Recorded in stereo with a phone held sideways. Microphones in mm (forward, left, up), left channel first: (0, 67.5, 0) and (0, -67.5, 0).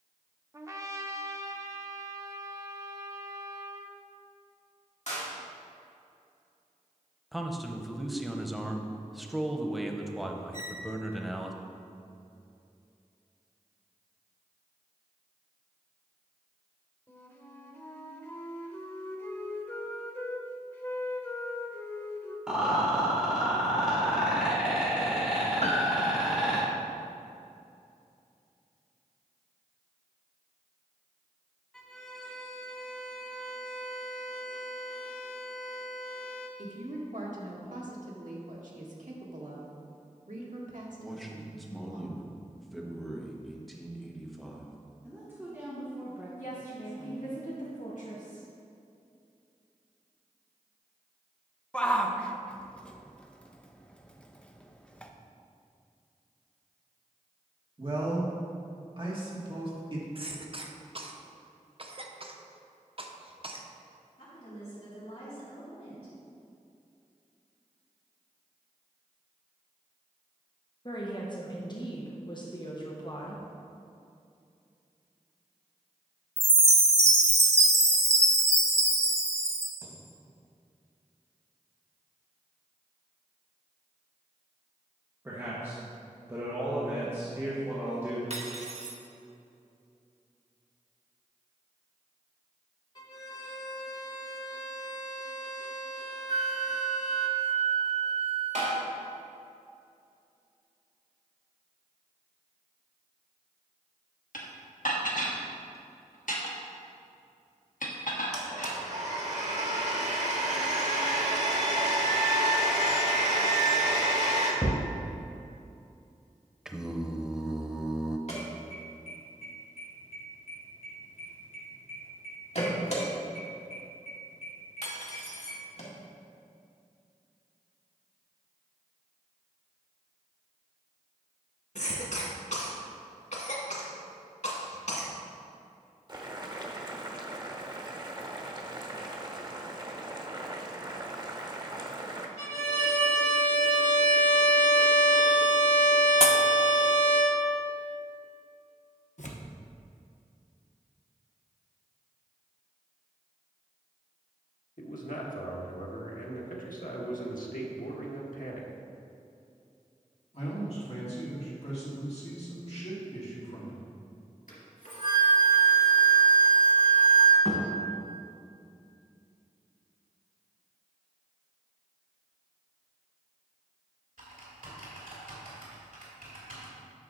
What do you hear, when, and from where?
0.5 s a trumpet: 25° right (ahead or behind), 0.6 m
5.1 s a clap: 60° left (ahead or behind), 2 m
7.3 s a man speaking: centre (ahead or behind), 0.7 m
10.5 s a squeak: 35° left (ahead or behind), 1.0 m
17.1 s a flute: 20° left (ahead or behind), 0.9 m
22.5 s a rattle: 5° right (ahead or behind), 3 m
25.6 s a piano: 55° left (ahead or behind), 0.7 m
31.7 s a violin: 5° left (ahead or behind), 1.0 m
36.6 s a woman speaking: 70° right (ahead or behind), 1.6 m
41.0 s a man speaking: centre (ahead or behind), 1.3 m
45.0 s a woman speaking: 15° right (ahead or behind), 1.1 m
46.4 s a woman speaking: 70° left (ahead or behind), 1.8 m
51.7 s a shout: 10° left (ahead or behind), 0.8 m
57.8 s a man speaking: 40° right (ahead or behind), 1.8 m
60.1 s a cough: 45° right (ahead or behind), 0.8 m
64.2 s a woman speaking: 45° left (ahead or behind), 3 m
70.8 s a woman speaking: 35° left (ahead or behind), 1.0 m
76.4 s a chime: 20° right (ahead or behind), 0.8 m
79.8 s a dropped coin: 20° right (ahead or behind), 2 m
85.2 s a man speaking: 20° right (ahead or behind), 1.4 m
88.3 s cutlery clinking: 55° right (ahead or behind), 1.2 m
93.0 s a violin: 30° left (ahead or behind), 0.7 m
96.3 s a flute: 55° right (ahead or behind), 0.5 m
98.5 s tapping: 65° right (ahead or behind), 2.5 m
104.3 s dishes clattering: 75° left (ahead or behind), 1.1 m
108.3 s a blender: 60° right (ahead or behind), 1.4 m
114.6 s a thud: 10° left (ahead or behind), 1.2 m
116.7 s singing: 5° right (ahead or behind), 0.7 m
118.3 s an alarm: 55° left (ahead or behind), 1.9 m
124.8 s cutlery clinking: 60° left (ahead or behind), 1.3 m
131.8 s a cough: 65° left (ahead or behind), 1.8 m
136.1 s boiling: 35° right (ahead or behind), 1.0 m
142.4 s a violin: 50° left (ahead or behind), 3 m
146.2 s a pop: 50° left (ahead or behind), 0.5 m
149.2 s tearing paper: 65° left (ahead or behind), 0.8 m
154.8 s a man speaking: 80° left, 1.3 m
160.3 s a man speaking: 55° left (ahead or behind), 2.5 m
164.5 s a flute: 70° left (ahead or behind), 2 m
167.4 s a thud: 10° left (ahead or behind), 3 m
174.2 s typing on a keyboard: 85° right, 2.5 m